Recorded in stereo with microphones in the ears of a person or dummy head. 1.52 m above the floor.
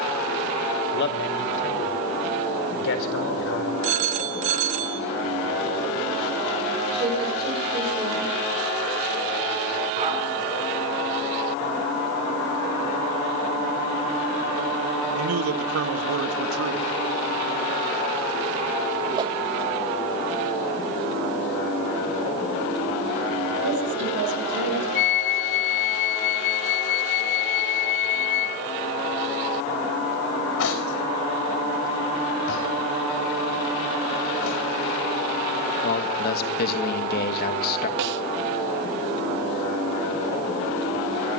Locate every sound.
0.9 s a man speaking: 55° left (ahead or behind), 2.5 m; by 3.7 s 65° left (ahead or behind), 5 m
3.8 s a phone ringing: 30° right (ahead or behind), 1.1 m
6.9 s a woman speaking: 35° right (ahead or behind), 6 m
10.0 s a dog barking: 30° right (ahead or behind), 5.5 m
15.2 s a man speaking: 80° right, 2 m
19.1 s a whoosh: 30° right (ahead or behind), 1.2 m
23.6 s a woman speaking: 60° right (ahead or behind), 7.5 m
24.9 s a flute: 55° left (ahead or behind), 0.6 m
30.6 s cutlery clinking: 70° left (ahead or behind), 4.5 m
35.8 s a man speaking: 45° left (ahead or behind), 2.5 m
38.0 s a snare drum: 70° right (ahead or behind), 1.7 m